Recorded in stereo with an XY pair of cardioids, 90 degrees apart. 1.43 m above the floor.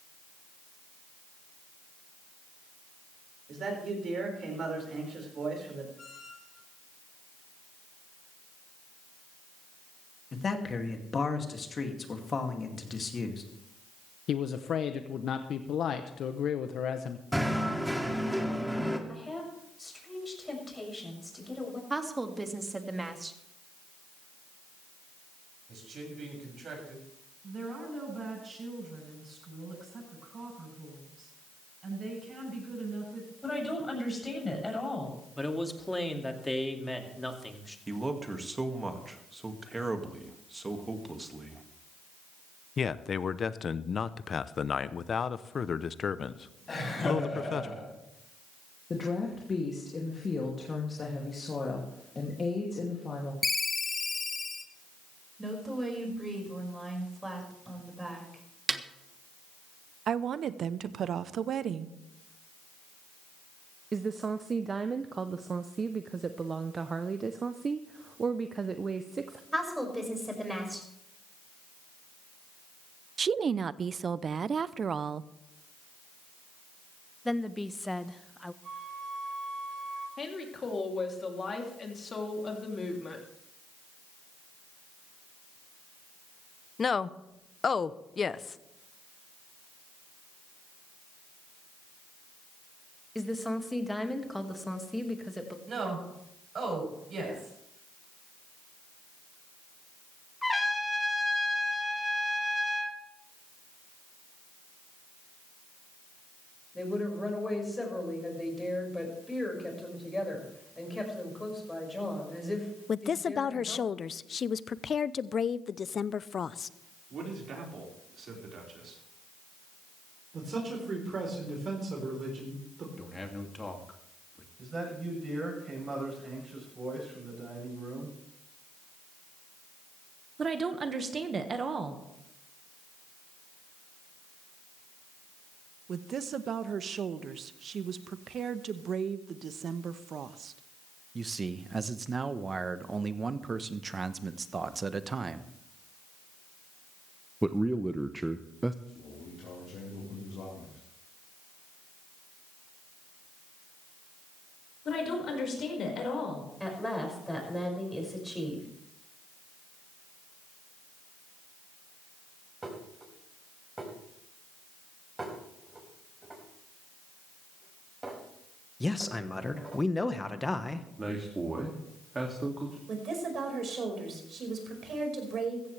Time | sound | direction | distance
3.5 | a man speaking | 60° right | 5.5 m
6.0 | a squeak | 45° left | 9.5 m
10.3 | a man speaking | 40° left | 2.5 m
14.3 | a man speaking | 70° left | 0.9 m
17.3 | knocking | straight ahead | 2.5 m
19.1 | a woman speaking | 20° left | 7 m
21.9 | a woman speaking | 20° right | 2 m
25.7 | a man speaking | 60° right | 7 m
27.4 | a woman speaking | 45° right | 9.5 m
33.4 | a woman speaking | 20° left | 7.5 m
35.4 | a man speaking | 10° left | 2.5 m
37.9 | a man speaking | 25° right | 2 m
42.8 | a man speaking | 50° left | 0.7 m
46.7 | laughter | 40° left | 9 m
48.9 | a woman speaking | 35° left | 2.5 m
53.4 | a ringtone | 35° left | 1.3 m
55.4 | a woman speaking | 15° right | 6 m
58.7 | a snare drum | 35° right | 1.3 m
60.1 | a woman speaking | 70° right | 0.8 m
63.9 | a woman speaking | 40° right | 0.7 m
69.5 | a woman speaking | straight ahead | 5.5 m
73.2 | a woman speaking | 50° right | 0.5 m
77.2 | a woman speaking | 10° left | 0.9 m
78.6 | a flute | 40° right | 8 m
80.2 | a woman speaking | 40° left | 3 m
86.8 | a woman speaking | 40° left | 0.7 m
93.2 | a woman speaking | 10° left | 2 m
95.7 | a woman speaking | 55° right | 9.5 m
100.4 | a trumpet | 15° left | 2.5 m
106.8 | a woman speaking | 15° left | 6 m
112.9 | a woman speaking | 50° left | 0.6 m
117.1 | a man speaking | 65° right | 5 m
120.3 | a man speaking | 50° right | 4 m
123.0 | a man speaking | 25° left | 2.5 m
124.6 | a man speaking | 40° right | 8 m
130.4 | a woman speaking | 45° right | 1.6 m
135.9 | a woman speaking | 65° right | 1.0 m
141.2 | a man speaking | 40° right | 1.0 m
147.4 | a man speaking | 10° right | 0.7 m
148.9 | a man speaking | 60° left | 4.5 m
154.8 | a woman speaking | 70° left | 5 m
156.6 | a woman speaking | 5° left | 6 m
162.6 | dishes clattering | 25° right | 6 m
168.8 | a man speaking | 20° left | 1.2 m
171.0 | a man speaking | 30° right | 2.5 m
172.9 | a woman speaking | 60° right | 5 m